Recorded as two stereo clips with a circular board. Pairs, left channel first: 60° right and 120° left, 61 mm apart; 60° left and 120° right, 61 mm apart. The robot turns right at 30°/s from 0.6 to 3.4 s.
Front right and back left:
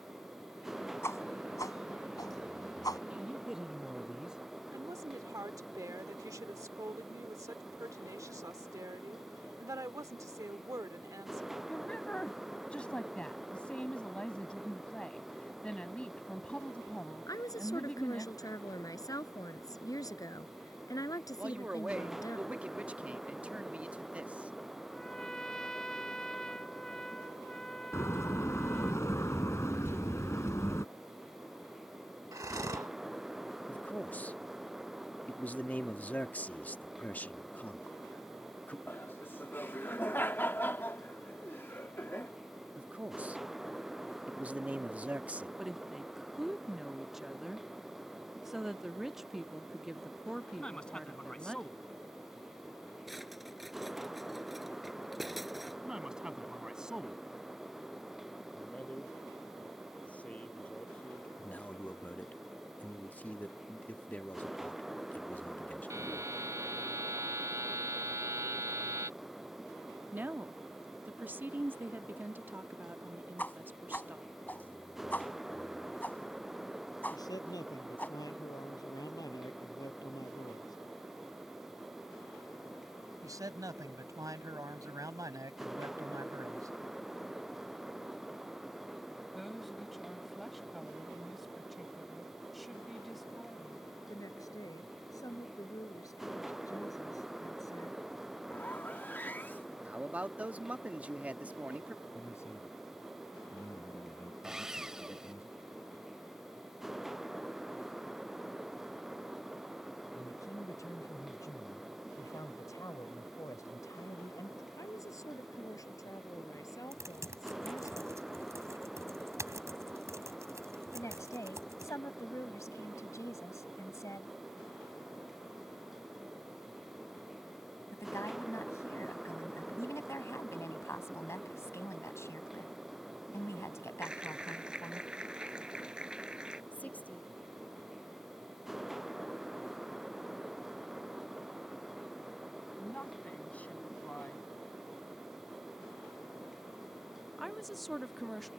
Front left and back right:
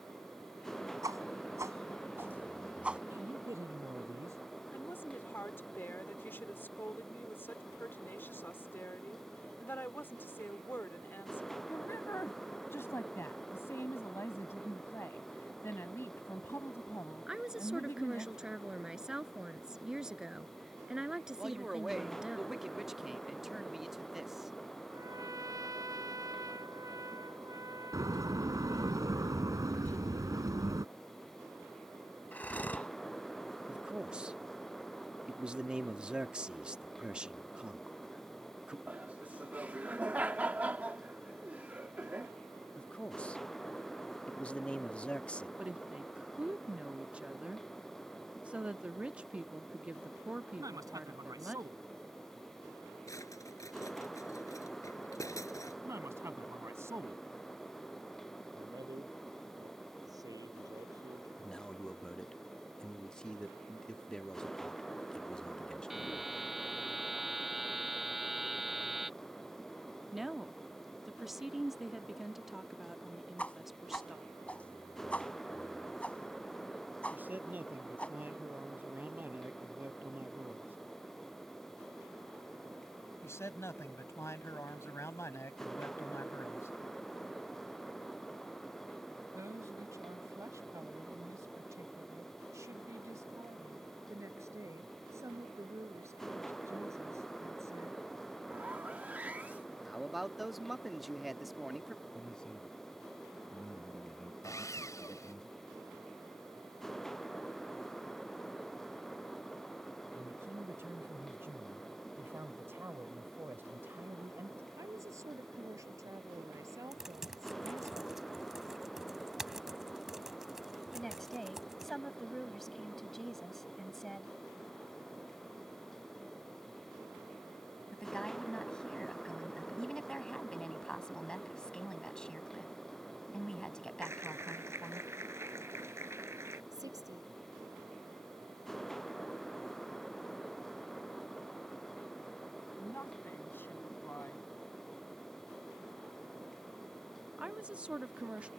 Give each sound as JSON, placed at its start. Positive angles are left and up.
{"t": 1.0, "sound": "a whoosh", "azimuth_deg": -105}
{"t": 3.1, "sound": "a man speaking", "azimuth_deg": -170}
{"t": 4.7, "sound": "a woman speaking", "azimuth_deg": 110}
{"t": 11.7, "sound": "a woman speaking", "azimuth_deg": 15}
{"t": 17.3, "sound": "a woman speaking", "azimuth_deg": -40}
{"t": 21.4, "sound": "a man speaking", "azimuth_deg": 160}
{"t": 24.9, "sound": "a trumpet", "azimuth_deg": -140}
{"t": 27.9, "sound": "a door slam", "azimuth_deg": -100}
{"t": 29.9, "sound": "a sliding door", "azimuth_deg": 0}
{"t": 32.3, "sound": "breathing", "azimuth_deg": 120}
{"t": 33.7, "sound": "a man speaking", "azimuth_deg": -65}
{"t": 38.9, "sound": "laughter", "azimuth_deg": -75}
{"t": 42.8, "sound": "a man speaking", "azimuth_deg": 90}
{"t": 45.6, "sound": "a woman speaking", "azimuth_deg": -160}
{"t": 50.6, "sound": "a man speaking", "azimuth_deg": -135}
{"t": 53.1, "sound": "a drawer", "azimuth_deg": 30}
{"t": 55.9, "sound": "a man speaking", "azimuth_deg": -160}
{"t": 58.5, "sound": "a man speaking", "azimuth_deg": -125}
{"t": 61.4, "sound": "a man speaking", "azimuth_deg": -10}
{"t": 65.9, "sound": "a buzzer", "azimuth_deg": 155}
{"t": 70.1, "sound": "a woman speaking", "azimuth_deg": 155}
{"t": 73.4, "sound": "a whoosh", "azimuth_deg": -5}
{"t": 77.1, "sound": "a man speaking", "azimuth_deg": -60}
{"t": 83.2, "sound": "a man speaking", "azimuth_deg": 100}
{"t": 89.3, "sound": "a woman speaking", "azimuth_deg": -150}
{"t": 94.1, "sound": "a woman speaking", "azimuth_deg": -80}
{"t": 98.5, "sound": "a zipper", "azimuth_deg": -80}
{"t": 99.8, "sound": "a man speaking", "azimuth_deg": 150}
{"t": 102.1, "sound": "a man speaking", "azimuth_deg": -20}
{"t": 104.4, "sound": "sawing", "azimuth_deg": 40}
{"t": 110.1, "sound": "a man speaking", "azimuth_deg": -75}
{"t": 114.7, "sound": "a woman speaking", "azimuth_deg": -90}
{"t": 116.9, "sound": "typing on a keyboard", "azimuth_deg": 160}
{"t": 120.9, "sound": "a woman speaking", "azimuth_deg": -25}
{"t": 127.9, "sound": "a woman speaking", "azimuth_deg": -15}
{"t": 134.0, "sound": "a clap", "azimuth_deg": -165}
{"t": 136.7, "sound": "a woman speaking", "azimuth_deg": -125}
{"t": 142.8, "sound": "a woman speaking", "azimuth_deg": 5}
{"t": 147.4, "sound": "a woman speaking", "azimuth_deg": -145}